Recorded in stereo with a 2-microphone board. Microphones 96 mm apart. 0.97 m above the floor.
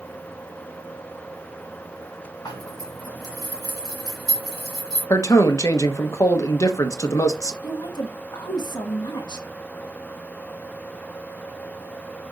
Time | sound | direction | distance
2.5 | a zipper | 45° left (ahead or behind) | 2.5 m
5.1 | a man speaking | 35° left (ahead or behind) | 1.0 m
7.6 | a woman speaking | 45° left (ahead or behind) | 1.5 m